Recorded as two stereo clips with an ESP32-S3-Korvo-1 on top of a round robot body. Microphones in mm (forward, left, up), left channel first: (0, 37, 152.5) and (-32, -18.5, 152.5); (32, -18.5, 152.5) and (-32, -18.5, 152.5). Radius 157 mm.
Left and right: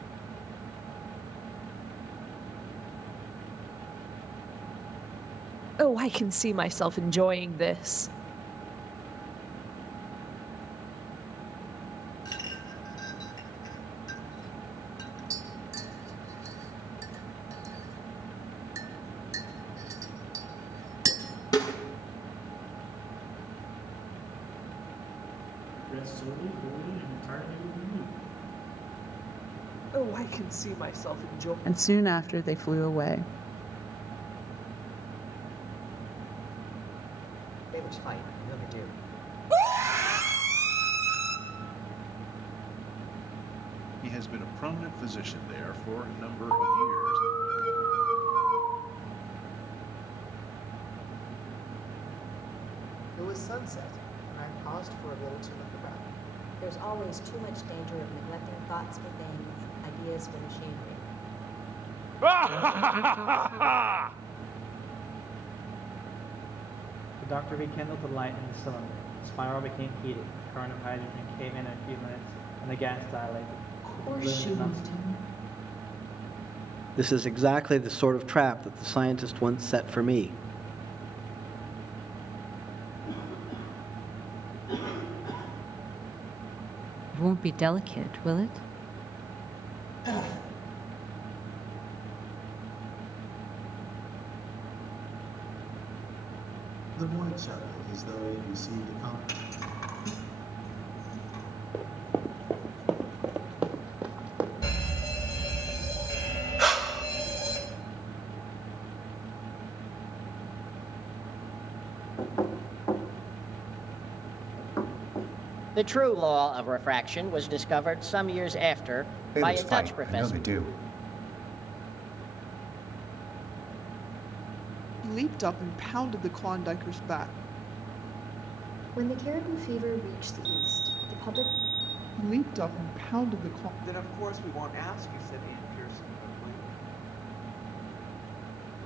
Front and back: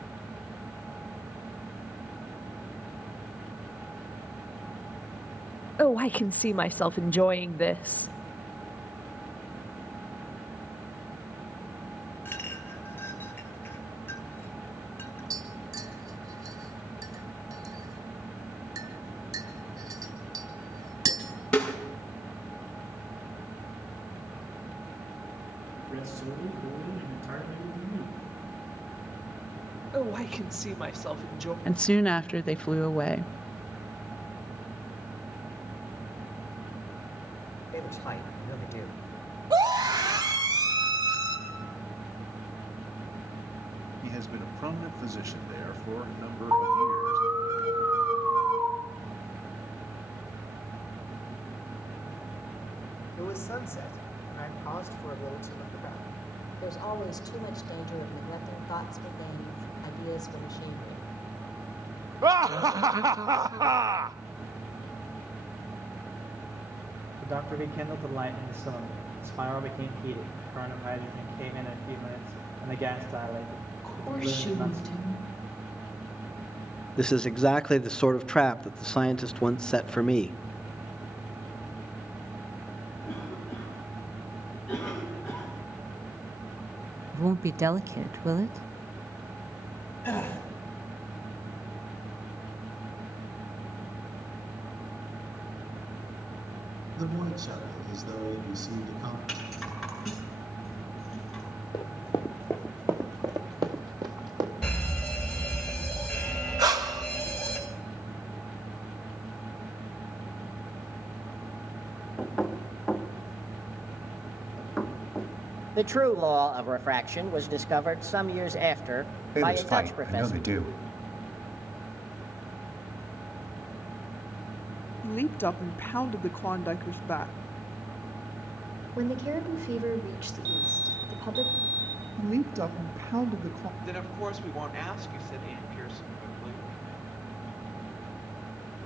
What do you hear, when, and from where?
5.8 s a woman speaking: 40° right, 0.5 m
12.2 s a clink: 60° left, 2.5 m
15.3 s tapping: 165° right, 4 m
21.5 s a snare drum: 75° left, 5.5 m
25.8 s a man speaking: 130° left, 9 m
29.9 s a woman speaking: 95° left, 1.7 m
31.6 s a woman speaking: 70° left, 0.6 m
37.7 s a man speaking: 50° left, 3 m
39.5 s a scream: 170° right, 5 m
44.0 s a man speaking: 150° left, 1.7 m
46.5 s an alarm: 135° left, 4 m
53.2 s a man speaking: 50° left, 2.5 m
56.6 s a woman speaking: 20° left, 3 m
62.2 s laughter: 175° right, 0.8 m
67.2 s a man speaking: 125° left, 1.6 m
73.8 s a woman speaking: 85° left, 4 m
77.0 s a man speaking: 65° right, 0.8 m
83.0 s a cough: 85° left, 5 m
87.1 s a woman speaking: 170° left, 0.6 m
90.0 s a gasp: 65° left, 6 m
97.0 s a man speaking: 160° right, 7.5 m
99.3 s a rattle: 90° left, 9 m
101.7 s running footsteps: 10° right, 1.0 m; by 104.5 s 170° left, 1.5 m
104.6 s an alarm: 80° left, 7.5 m
106.6 s breathing: 155° left, 1.7 m
112.2 s knocking: 80° left, 1.6 m
115.8 s a man speaking: 160° left, 0.9 m
119.3 s a man speaking: 150° right, 1.8 m
125.0 s a woman speaking: 35° right, 0.8 m
129.0 s a woman speaking: 160° right, 1.8 m
130.4 s a fire alarm: 155° left, 8 m
132.2 s a woman speaking: 165° left, 1.2 m
133.8 s a woman speaking: 95° left, 2.5 m